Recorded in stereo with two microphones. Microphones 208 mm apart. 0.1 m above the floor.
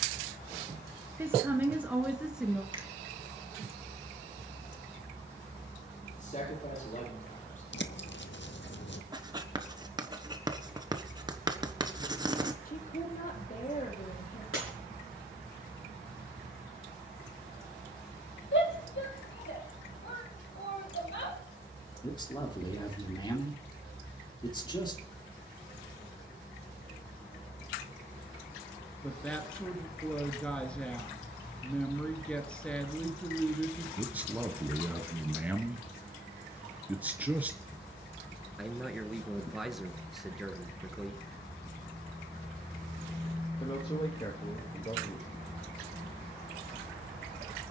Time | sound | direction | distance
1.2 | a woman speaking | 10° right (ahead or behind) | 1.4 m
2.7 | a finger snap | 25° right (ahead or behind) | 2 m
6.2 | a man speaking | 40° left (ahead or behind) | 6.5 m
7.7 | a bird | 60° left (ahead or behind) | 0.9 m
9.1 | writing | 20° right (ahead or behind) | 1.1 m
12.7 | a woman speaking | 40° left (ahead or behind) | 3 m
14.5 | breaking glass | 80° right | 5 m
18.5 | a shout | 65° left (ahead or behind) | 3 m
22.0 | a man speaking | 20° left (ahead or behind) | 2.5 m
29.0 | a woman speaking | 5° left (ahead or behind) | 1.6 m
34.0 | a man speaking | 5° right (ahead or behind) | 1.1 m
38.6 | a man speaking | centre (ahead or behind) | 1.4 m
43.6 | a man speaking | 25° left (ahead or behind) | 2.5 m